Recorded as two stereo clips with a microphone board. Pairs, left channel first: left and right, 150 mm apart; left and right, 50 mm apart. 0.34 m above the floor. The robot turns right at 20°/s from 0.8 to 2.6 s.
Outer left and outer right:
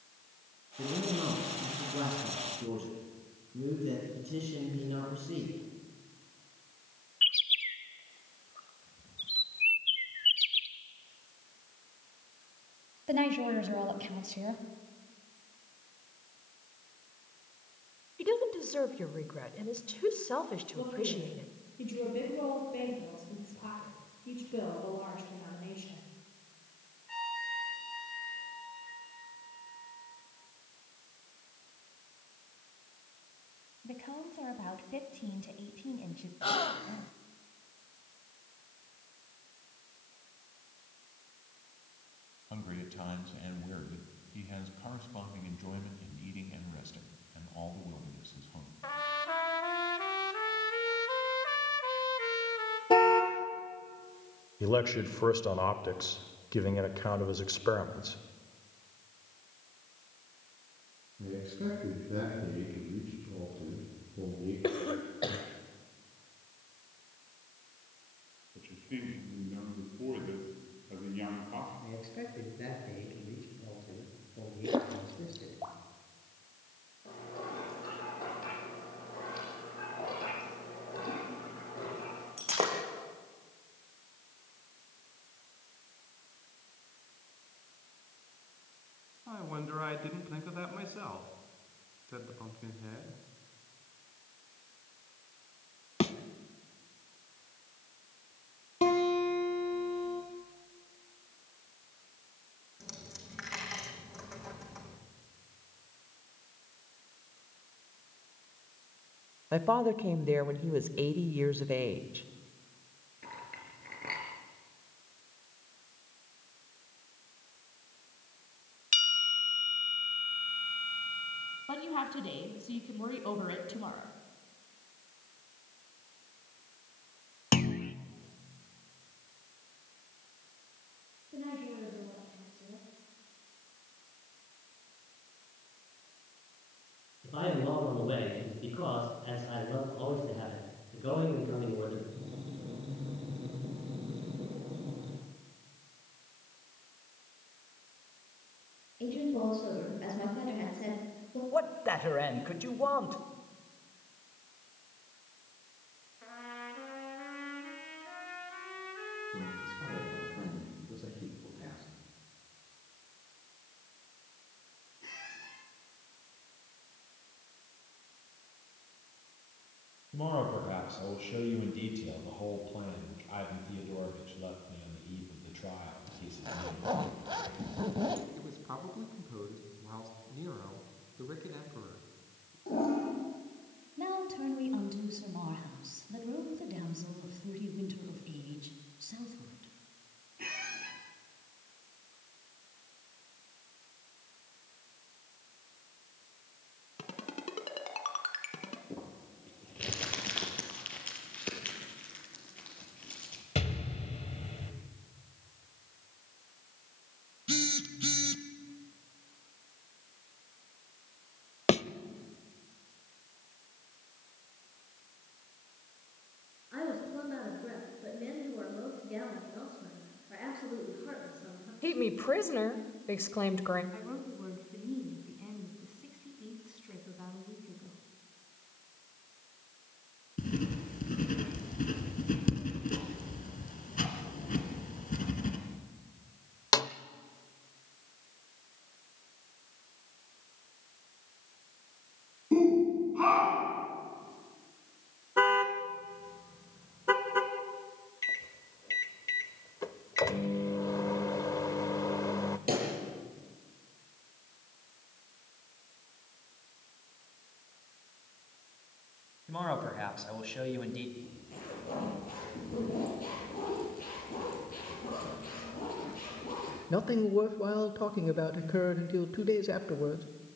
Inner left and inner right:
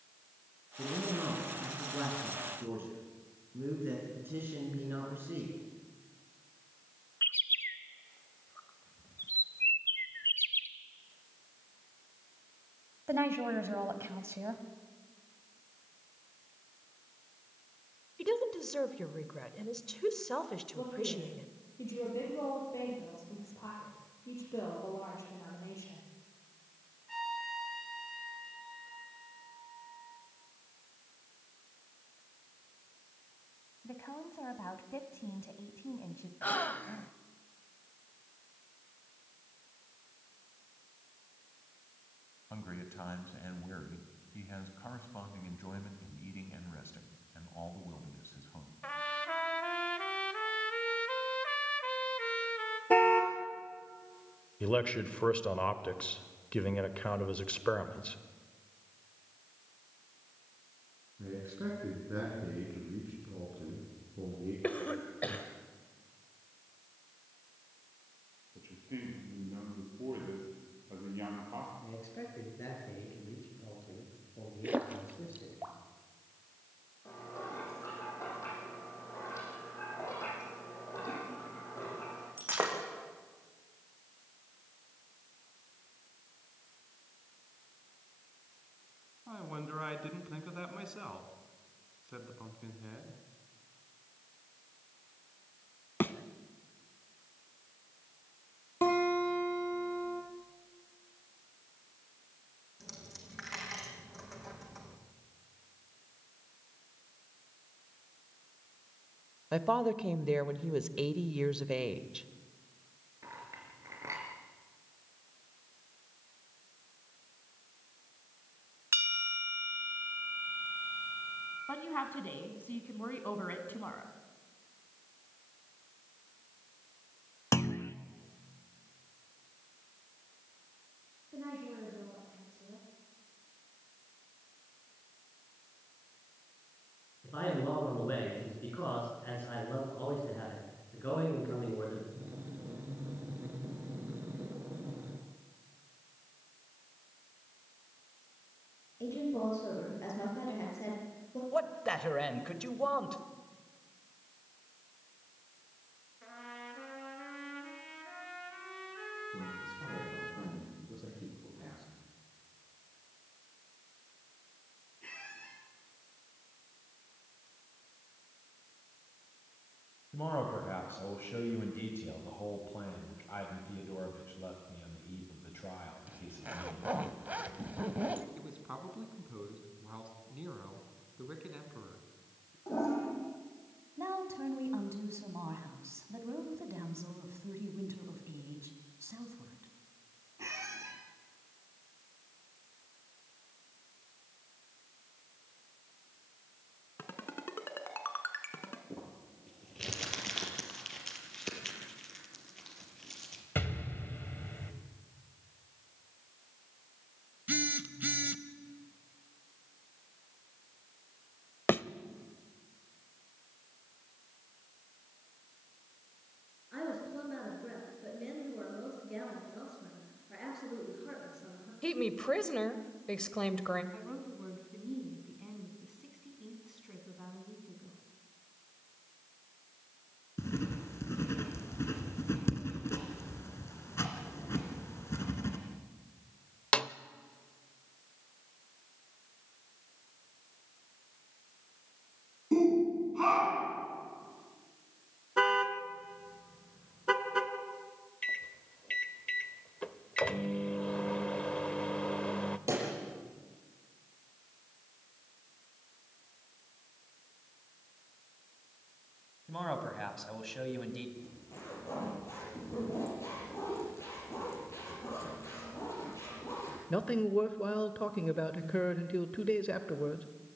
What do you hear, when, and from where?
0.8 s a man speaking: 170° right, 5 m; by 5.7 s 135° right, 5 m
7.2 s a bird: 50° left (ahead or behind), 0.9 m
13.1 s a woman speaking: 60° right (ahead or behind), 2.0 m
18.2 s a woman speaking: 10° left (ahead or behind), 1.2 m
20.8 s a woman speaking: 85° left, 7.5 m
27.1 s a trumpet: 5° left (ahead or behind), 5 m
33.8 s a woman speaking: 60° left (ahead or behind), 1.8 m
36.4 s a gasp: 40° left (ahead or behind), 0.6 m
42.5 s a man speaking: 55° left (ahead or behind), 2 m
48.8 s a trumpet: 25° left (ahead or behind), 1.2 m
52.9 s a car horn: 30° left (ahead or behind), 3 m
54.6 s a man speaking: 25° left (ahead or behind), 0.9 m
61.2 s a man speaking: 45° right (ahead or behind), 4.5 m
64.6 s a cough: 35° left (ahead or behind), 1.6 m
68.5 s a man speaking: 70° right (ahead or behind), 7 m
71.8 s a man speaking: 75° left (ahead or behind), 6.5 m
74.6 s a splash: 30° right (ahead or behind), 1.4 m
77.0 s dishes clattering: 75° left (ahead or behind), 8.5 m
82.4 s breaking glass: 45° right (ahead or behind), 5.5 m
89.3 s a man speaking: 10° right (ahead or behind), 2.5 m
96.0 s a thud: 45° left (ahead or behind), 0.8 m
98.8 s a guitar: 50° left (ahead or behind), 9 m
102.8 s a dropped coin: centre (ahead or behind), 5 m
109.5 s a woman speaking: 15° right (ahead or behind), 0.9 m
113.2 s a clink: 75° right (ahead or behind), 4.5 m
118.9 s a bell: 60° right (ahead or behind), 3 m
121.7 s a woman speaking: 40° left (ahead or behind), 2.5 m
127.5 s a clunk: 75° left (ahead or behind), 0.7 m
131.3 s a woman speaking: 55° right (ahead or behind), 4.5 m
137.2 s a man speaking: 45° left (ahead or behind), 5 m
142.1 s breathing: 45° right (ahead or behind), 2 m
149.0 s a woman speaking: 70° left (ahead or behind), 7.5 m
151.5 s a man speaking: 15° left (ahead or behind), 1.6 m
156.2 s a trumpet: 10° left (ahead or behind), 5 m
159.3 s a man speaking: 5° left (ahead or behind), 8.5 m
165.0 s a squeak: 25° left (ahead or behind), 3.5 m
170.1 s a man speaking: 50° left (ahead or behind), 2.5 m
176.1 s a zipper: 30° right (ahead or behind), 1.3 m
178.4 s a man speaking: 25° right (ahead or behind), 3.5 m
182.7 s a toilet flushing: 80° left, 9 m
184.0 s a woman speaking: 60° right (ahead or behind), 3 m
190.4 s a squeak: 80° right, 2.5 m
197.0 s a ringtone: 50° left (ahead or behind), 1.6 m
198.9 s crumpling: 10° left (ahead or behind), 4 m
203.6 s an explosion: 45° left (ahead or behind), 2.0 m
207.5 s a phone buzzing: 35° right (ahead or behind), 0.7 m
211.7 s a thud: 45° left (ahead or behind), 0.5 m
216.7 s a woman speaking: 10° right (ahead or behind), 6.5 m
221.8 s a woman speaking: 15° left (ahead or behind), 1.3 m
223.9 s a woman speaking: 5° right (ahead or behind), 4 m
230.4 s writing: 65° left (ahead or behind), 2 m
236.7 s a snare drum: 25° left (ahead or behind), 0.6 m
242.5 s a shout: 10° right (ahead or behind), 3.5 m
245.4 s a car horn: 15° right (ahead or behind), 2 m
248.2 s a microwave: 20° left (ahead or behind), 0.8 m
252.7 s a pop: 75° right (ahead or behind), 8 m
259.5 s a man speaking: 5° left (ahead or behind), 3 m
261.2 s a zipper: 70° left (ahead or behind), 7.5 m
266.9 s a man speaking: 25° left (ahead or behind), 0.9 m